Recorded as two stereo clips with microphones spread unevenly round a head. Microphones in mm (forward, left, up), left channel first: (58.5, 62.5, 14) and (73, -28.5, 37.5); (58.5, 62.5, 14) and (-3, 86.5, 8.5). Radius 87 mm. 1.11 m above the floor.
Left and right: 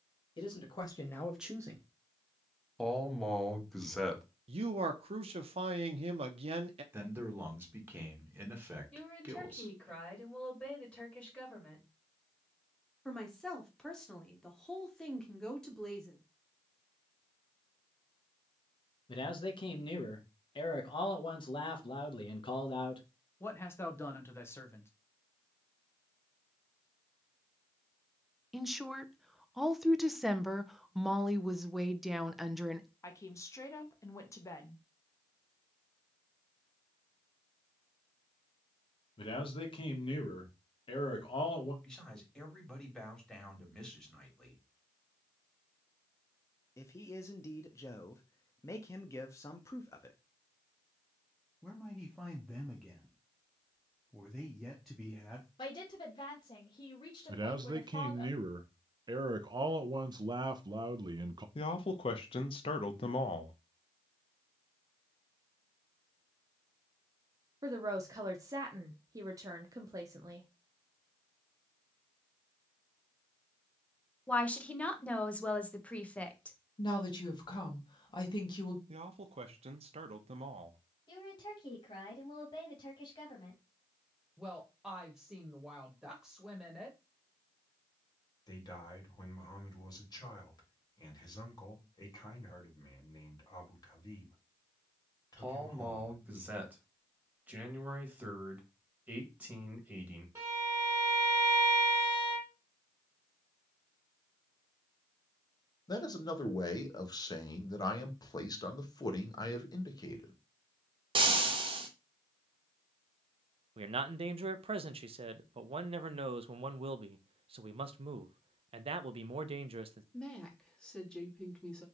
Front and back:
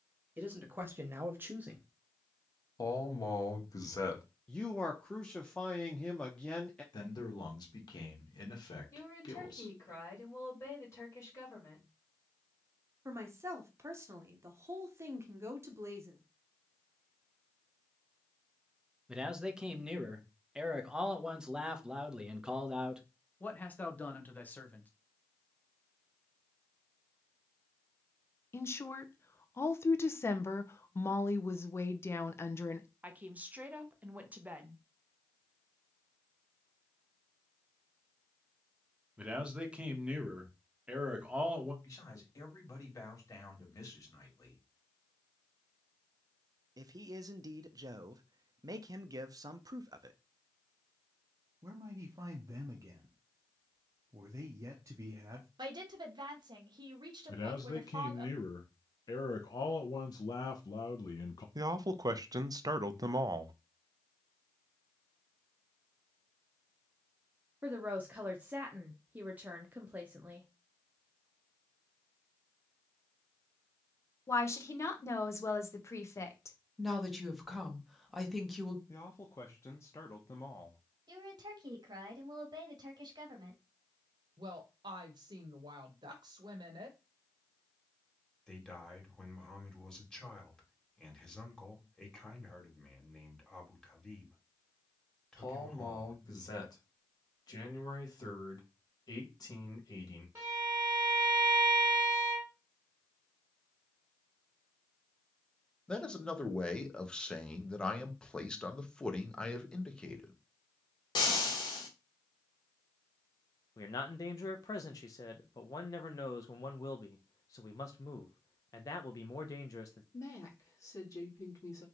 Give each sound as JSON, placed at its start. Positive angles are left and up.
{"t": 0.4, "sound": "a man speaking", "azimuth_deg": 100, "distance_m": 1.5}
{"t": 2.8, "sound": "a man speaking", "azimuth_deg": 15, "distance_m": 1.2}
{"t": 4.5, "sound": "a man speaking", "azimuth_deg": -100, "distance_m": 0.6}
{"t": 6.9, "sound": "a man speaking", "azimuth_deg": -10, "distance_m": 1.3}
{"t": 8.9, "sound": "a woman speaking", "azimuth_deg": 25, "distance_m": 2.0}
{"t": 13.1, "sound": "a woman speaking", "azimuth_deg": 165, "distance_m": 0.9}
{"t": 19.1, "sound": "a man speaking", "azimuth_deg": 80, "distance_m": 1.1}
{"t": 23.4, "sound": "a man speaking", "azimuth_deg": 45, "distance_m": 1.1}
{"t": 28.5, "sound": "a woman speaking", "azimuth_deg": 20, "distance_m": 0.6}
{"t": 33.0, "sound": "a woman speaking", "azimuth_deg": 110, "distance_m": 0.9}
{"t": 39.2, "sound": "a man speaking", "azimuth_deg": 85, "distance_m": 1.3}
{"t": 41.8, "sound": "a man speaking", "azimuth_deg": 15, "distance_m": 2.0}
{"t": 46.8, "sound": "a man speaking", "azimuth_deg": 150, "distance_m": 0.5}
{"t": 51.6, "sound": "a man speaking", "azimuth_deg": 175, "distance_m": 0.6}
{"t": 55.6, "sound": "a woman speaking", "azimuth_deg": 155, "distance_m": 0.9}
{"t": 57.3, "sound": "a man speaking", "azimuth_deg": -35, "distance_m": 0.5}
{"t": 61.5, "sound": "a man speaking", "azimuth_deg": 130, "distance_m": 0.6}
{"t": 67.6, "sound": "a woman speaking", "azimuth_deg": -145, "distance_m": 0.6}
{"t": 74.3, "sound": "a woman speaking", "azimuth_deg": 25, "distance_m": 1.0}
{"t": 76.8, "sound": "a woman speaking", "azimuth_deg": 70, "distance_m": 1.3}
{"t": 78.9, "sound": "a man speaking", "azimuth_deg": -80, "distance_m": 0.6}
{"t": 81.1, "sound": "a woman speaking", "azimuth_deg": 150, "distance_m": 1.5}
{"t": 84.4, "sound": "a woman speaking", "azimuth_deg": -170, "distance_m": 0.7}
{"t": 88.5, "sound": "a man speaking", "azimuth_deg": 60, "distance_m": 2.0}
{"t": 95.4, "sound": "a man speaking", "azimuth_deg": 0, "distance_m": 1.8}
{"t": 100.3, "sound": "a violin", "azimuth_deg": -130, "distance_m": 1.1}
{"t": 105.9, "sound": "a man speaking", "azimuth_deg": 55, "distance_m": 1.1}
{"t": 111.2, "sound": "frying", "azimuth_deg": -50, "distance_m": 1.0}
{"t": 113.8, "sound": "a man speaking", "azimuth_deg": -65, "distance_m": 0.5}
{"t": 120.1, "sound": "a woman speaking", "azimuth_deg": 20, "distance_m": 1.7}